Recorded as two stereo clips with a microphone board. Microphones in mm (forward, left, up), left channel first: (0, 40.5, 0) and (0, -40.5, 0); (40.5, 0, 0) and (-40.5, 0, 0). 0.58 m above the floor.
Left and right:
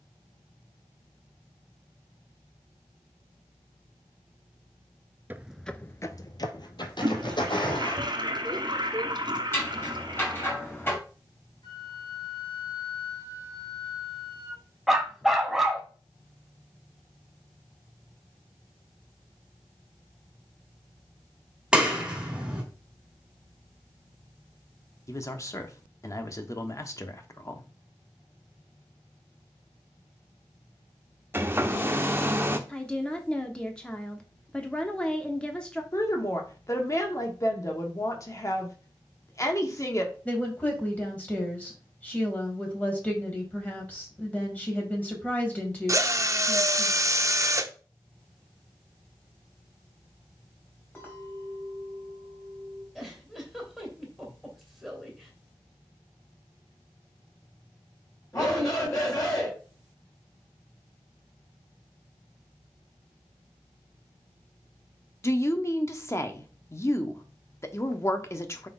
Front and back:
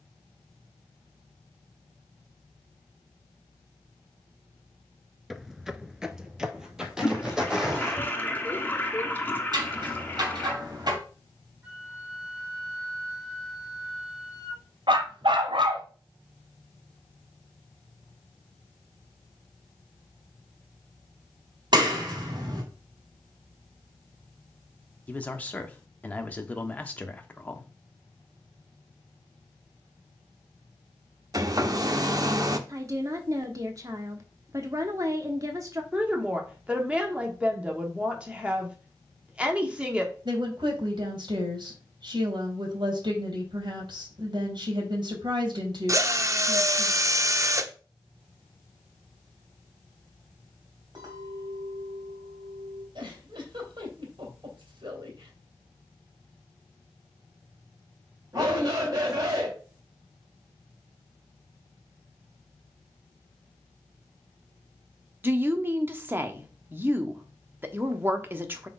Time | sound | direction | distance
5.3 | footsteps | 95° right | 0.5 m
7.0 | a toilet flushing | 70° right | 1.4 m
9.5 | scissors | 150° left | 2.5 m
11.6 | a flute | 105° left | 2 m
14.9 | a dog barking | 175° right | 1.3 m
21.7 | a clap | 165° right | 2 m
25.1 | a man speaking | 60° left | 0.9 m
31.3 | a hair dryer | 150° right | 0.7 m
32.7 | a woman speaking | 165° left | 1.1 m
35.9 | a woman speaking | 110° left | 1.5 m
40.2 | a woman speaking | 160° left | 2.5 m
45.9 | a drill | 135° right | 0.6 m
51.0 | a clink | 155° left | 2.5 m
53.0 | a giggle | straight behind | 2.5 m
58.3 | a shout | 140° left | 3.5 m
65.2 | a woman speaking | 125° left | 0.9 m